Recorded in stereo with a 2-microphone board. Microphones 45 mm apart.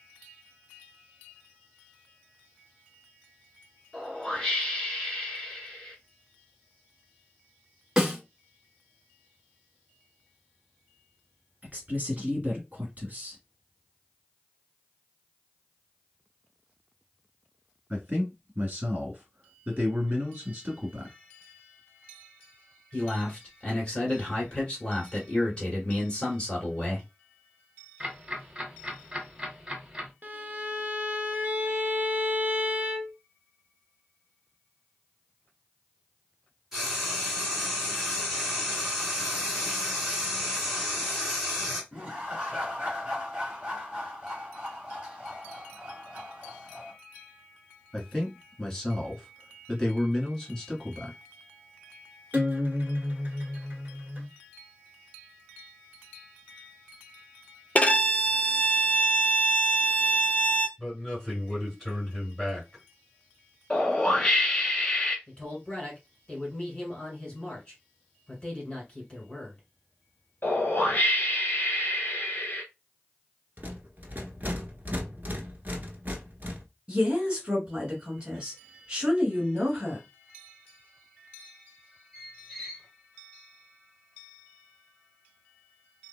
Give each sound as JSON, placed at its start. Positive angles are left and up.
{"t": 3.9, "sound": "a whoosh", "side_deg": 15, "distance_m": 1.7}
{"t": 8.0, "sound": "a snare drum", "side_deg": -10, "distance_m": 1.4}
{"t": 11.6, "sound": "a woman speaking", "side_deg": -35, "distance_m": 1.9}
{"t": 17.9, "sound": "a man speaking", "side_deg": -35, "distance_m": 2.0}
{"t": 22.9, "sound": "a man speaking", "side_deg": 20, "distance_m": 1.3}
{"t": 28.0, "sound": "ticking", "side_deg": -15, "distance_m": 1.1}
{"t": 30.2, "sound": "a violin", "side_deg": -45, "distance_m": 0.5}
{"t": 36.7, "sound": "frying", "side_deg": -5, "distance_m": 1.4}
{"t": 41.9, "sound": "laughter", "side_deg": -20, "distance_m": 1.9}
{"t": 47.9, "sound": "a man speaking", "side_deg": 15, "distance_m": 1.1}
{"t": 52.3, "sound": "a guitar", "side_deg": -35, "distance_m": 1.2}
{"t": 57.8, "sound": "a violin", "side_deg": 30, "distance_m": 0.5}
{"t": 60.8, "sound": "a man speaking", "side_deg": 0, "distance_m": 1.8}
{"t": 63.7, "sound": "a whoosh", "side_deg": 15, "distance_m": 0.7}
{"t": 65.3, "sound": "a man speaking", "side_deg": 25, "distance_m": 1.4}
{"t": 70.4, "sound": "a whoosh", "side_deg": 45, "distance_m": 1.1}
{"t": 73.6, "sound": "a rattle", "side_deg": -45, "distance_m": 0.8}
{"t": 76.9, "sound": "a woman speaking", "side_deg": -25, "distance_m": 1.4}
{"t": 82.1, "sound": "a squeak", "side_deg": 0, "distance_m": 1.4}